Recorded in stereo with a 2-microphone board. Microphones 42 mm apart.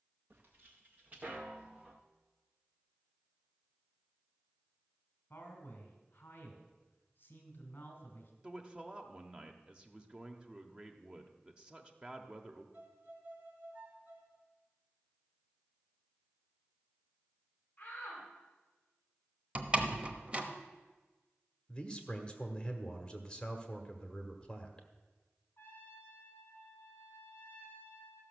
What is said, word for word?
Far away, high up, seemed the mouth of a So it fell out one night as he was going through a great wood that such bad weather. Oh, These springs form the headwaters of the South Fork of the River Platte.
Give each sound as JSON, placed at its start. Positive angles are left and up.
{"t": 0.3, "sound": "footsteps", "side_deg": -50, "distance_m": 2.0}
{"t": 5.3, "sound": "a man speaking", "side_deg": 45, "distance_m": 2.5}
{"t": 8.4, "sound": "a man speaking", "side_deg": -20, "distance_m": 1.0}
{"t": 12.7, "sound": "a violin", "side_deg": -35, "distance_m": 1.8}
{"t": 17.8, "sound": "a shout", "side_deg": 30, "distance_m": 3.5}
{"t": 19.6, "sound": "a door slam", "side_deg": -25, "distance_m": 1.1}
{"t": 21.7, "sound": "a man speaking", "side_deg": 20, "distance_m": 1.4}
{"t": 25.6, "sound": "a trumpet", "side_deg": 50, "distance_m": 4.0}